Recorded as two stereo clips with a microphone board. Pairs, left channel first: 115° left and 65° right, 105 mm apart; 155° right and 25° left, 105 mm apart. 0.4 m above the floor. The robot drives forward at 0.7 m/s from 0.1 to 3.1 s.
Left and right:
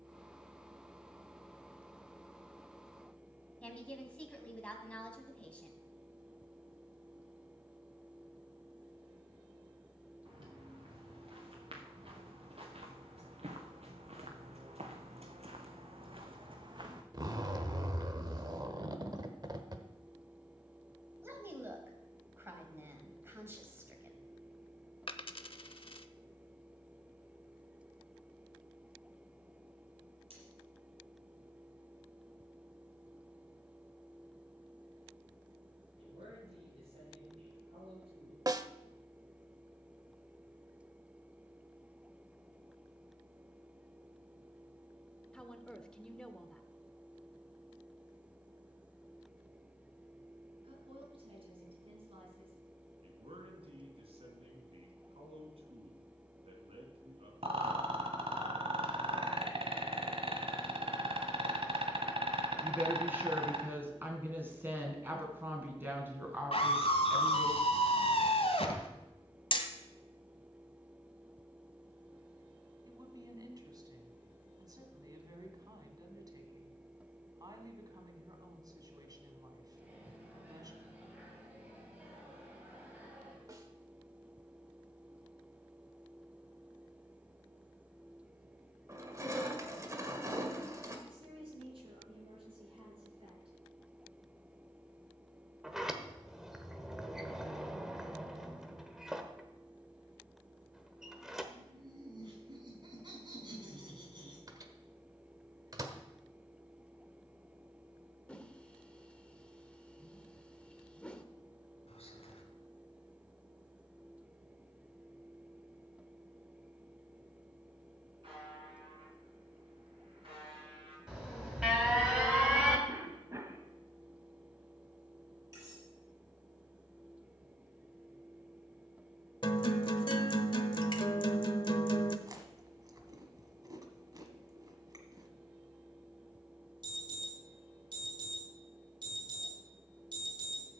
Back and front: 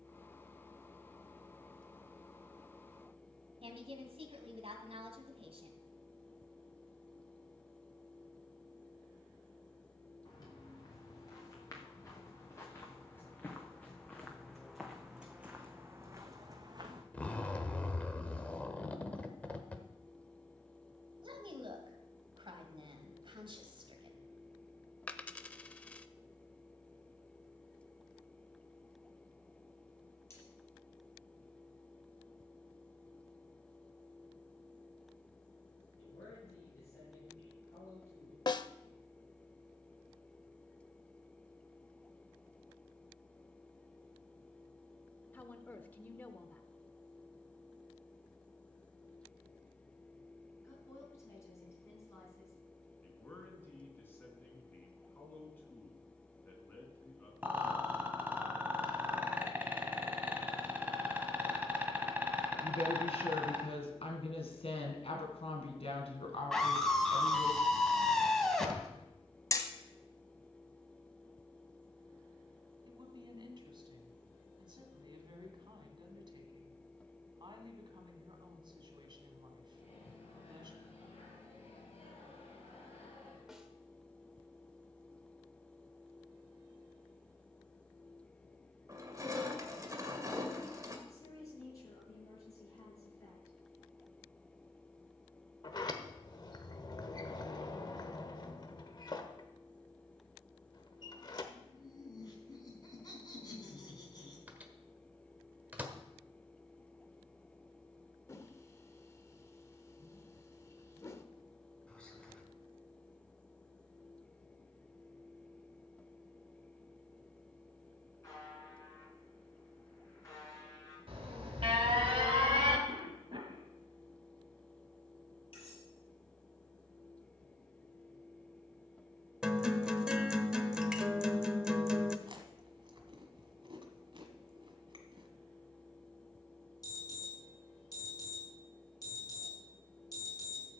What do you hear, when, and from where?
3.6 s a woman speaking: 35° left, 2.5 m
10.2 s footsteps: 105° right, 4.5 m; by 17.0 s 20° right, 2 m
17.1 s a zipper: 85° right, 1.1 m
21.2 s a woman speaking: 5° right, 2.5 m
25.1 s a dropped coin: 130° left, 0.6 m
30.3 s cutlery clinking: 95° right, 5 m
36.0 s a man speaking: 95° right, 7.5 m
38.5 s a snare drum: 115° right, 0.5 m
45.3 s a woman speaking: straight behind, 0.7 m
50.6 s a woman speaking: 95° right, 4.5 m
53.0 s a man speaking: 90° right, 4 m
57.4 s a rattle: 50° right, 1.8 m
62.6 s a woman speaking: 140° right, 3 m
66.5 s a scream: 115° left, 2.5 m
69.5 s hammering: 145° left, 1.6 m
72.8 s a woman speaking: 20° right, 2.5 m
79.7 s a microwave: 140° right, 5.5 m
83.5 s a snare drum: 60° right, 1.4 m
88.9 s crushing: 20° right, 1.9 m
91.1 s a woman speaking: 100° right, 8 m
95.6 s a sliding door: 150° right, 1.1 m
101.5 s laughter: 110° right, 4.5 m
104.5 s a microwave: 45° right, 1.4 m
108.3 s a whoosh: straight behind, 0.9 m
111.9 s whispering: 120° left, 3 m
118.2 s a buzzer: 100° right, 5 m
121.1 s an alarm: 15° left, 3.5 m
122.9 s a cough: 10° right, 2 m
125.5 s cutlery clinking: 125° right, 6.5 m
129.4 s a guitar: 100° left, 0.9 m
132.3 s chewing: 15° right, 1.7 m
136.8 s an alarm: 105° right, 6 m